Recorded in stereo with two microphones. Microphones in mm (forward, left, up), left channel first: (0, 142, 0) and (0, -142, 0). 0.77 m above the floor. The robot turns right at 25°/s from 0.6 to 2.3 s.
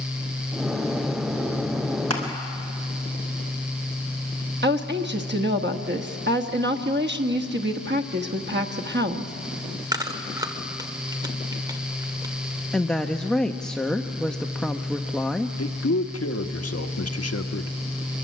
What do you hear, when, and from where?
2.1 s crushing: 60° right (ahead or behind), 3.5 m; by 2.2 s 55° right (ahead or behind), 3.5 m
4.6 s a woman speaking: 40° right (ahead or behind), 1.1 m
9.9 s chewing: 15° right (ahead or behind), 1.6 m
12.7 s a woman speaking: 5° left (ahead or behind), 0.6 m
15.6 s a man speaking: 60° left (ahead or behind), 1.0 m